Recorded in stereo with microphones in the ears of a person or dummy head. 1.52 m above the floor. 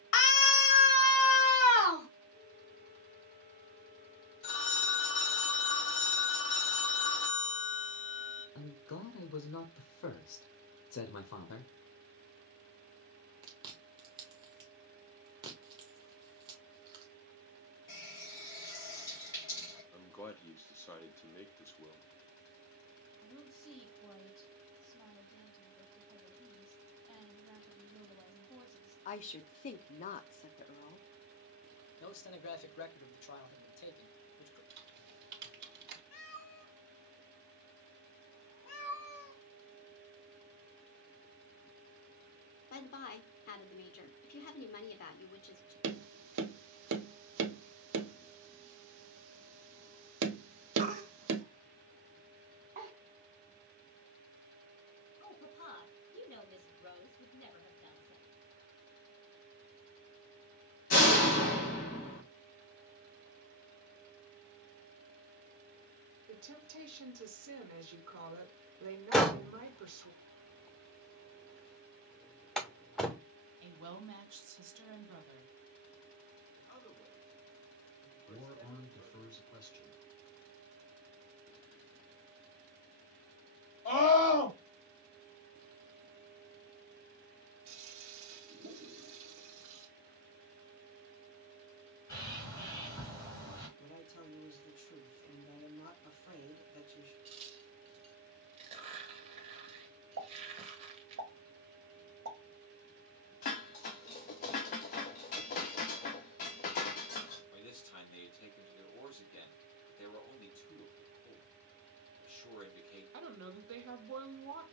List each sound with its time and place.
0.1 s a scream: 60° left (ahead or behind), 1.1 m; by 2.1 s 40° left (ahead or behind), 2.5 m
2.3 s a flute: 40° left (ahead or behind), 2.5 m
4.4 s a phone ringing: 35° left (ahead or behind), 3 m
8.6 s a man speaking: 60° left (ahead or behind), 0.8 m
13.4 s chewing: 20° right (ahead or behind), 1.0 m
17.9 s a running tap: 20° left (ahead or behind), 2.5 m
19.9 s a man speaking: 10° left (ahead or behind), 0.9 m
23.2 s a woman speaking: centre (ahead or behind), 1.8 m
29.1 s a woman speaking: 35° left (ahead or behind), 0.5 m
32.0 s a man speaking: 60° left (ahead or behind), 0.9 m
34.7 s typing on a keyboard: 55° right (ahead or behind), 1.6 m
36.1 s a cat meowing: 45° left (ahead or behind), 1.5 m
42.7 s a woman speaking: 45° left (ahead or behind), 0.9 m
45.8 s tapping: 65° right (ahead or behind), 1.0 m
50.8 s a baby crying: 40° right (ahead or behind), 0.6 m
55.2 s a woman speaking: 45° left (ahead or behind), 2.5 m
60.9 s a door slam: 45° left (ahead or behind), 2 m
66.3 s a woman speaking: 80° right, 1.3 m
69.1 s a door slam: 5° left (ahead or behind), 0.6 m
73.6 s a woman speaking: 70° right (ahead or behind), 1.4 m
76.6 s a man speaking: 15° left (ahead or behind), 3 m
78.3 s a man speaking: 15° left (ahead or behind), 3 m
83.8 s a scream: 35° left (ahead or behind), 3 m
87.7 s a toilet flushing: 70° right (ahead or behind), 1.5 m
92.1 s a bird: 15° left (ahead or behind), 3 m
93.8 s a man speaking: 40° left (ahead or behind), 2 m
97.2 s a crack: 30° right (ahead or behind), 1.3 m
100.2 s a pop: 85° right, 1.7 m
103.4 s dishes clattering: 35° left (ahead or behind), 0.6 m
107.5 s a man speaking: 35° left (ahead or behind), 2.5 m
113.1 s a woman speaking: 65° right (ahead or behind), 1.1 m